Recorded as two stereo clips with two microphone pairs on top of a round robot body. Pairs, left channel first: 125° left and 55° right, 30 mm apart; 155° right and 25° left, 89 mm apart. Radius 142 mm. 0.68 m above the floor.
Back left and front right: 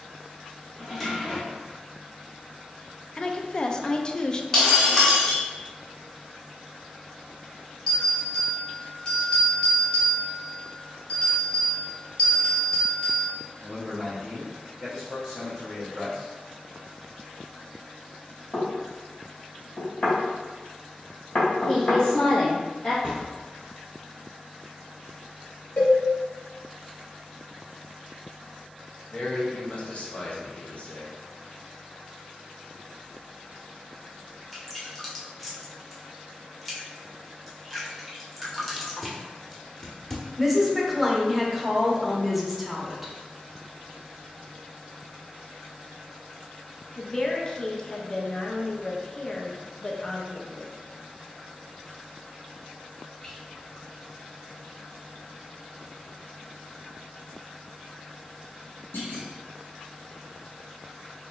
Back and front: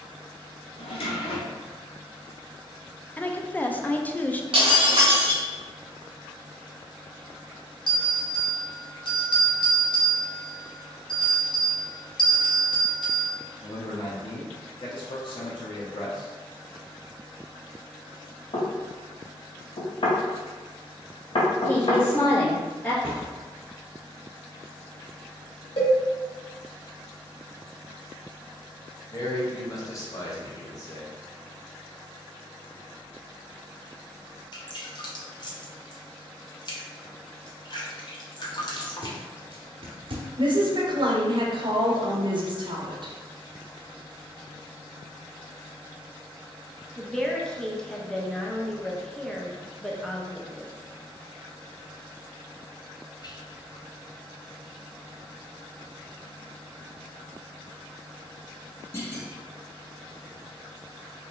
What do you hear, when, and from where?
0.8 s a drawer: 140° right, 0.9 m
3.2 s a woman speaking: 145° left, 0.5 m
4.5 s breaking glass: 50° left, 0.7 m
7.9 s a bell: 175° left, 1.3 m
13.6 s a man speaking: 150° right, 0.9 m
18.5 s knocking: straight behind, 0.9 m
21.7 s a woman speaking: 155° left, 1.4 m
23.0 s a thud: 35° right, 0.6 m
25.8 s a cowbell: 175° left, 1.5 m
29.1 s a man speaking: 155° left, 1.4 m
34.5 s dripping: 155° right, 1.0 m
38.8 s tape being pulled: 45° left, 0.8 m
40.4 s a woman speaking: 40° left, 1.1 m
47.0 s a woman speaking: 135° left, 0.7 m
53.2 s whispering: 170° right, 0.7 m
58.9 s a clunk: 135° left, 1.2 m